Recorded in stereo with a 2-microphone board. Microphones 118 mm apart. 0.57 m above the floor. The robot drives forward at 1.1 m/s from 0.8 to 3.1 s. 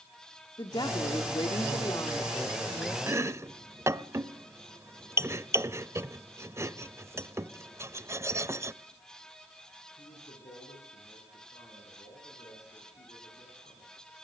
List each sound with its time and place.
0.6 s a woman speaking: 40° left (ahead or behind), 1.3 m; by 3.0 s 20° left (ahead or behind), 2.5 m
3.1 s chopping: 25° right (ahead or behind), 0.7 m
10.0 s a man speaking: 75° left (ahead or behind), 7.5 m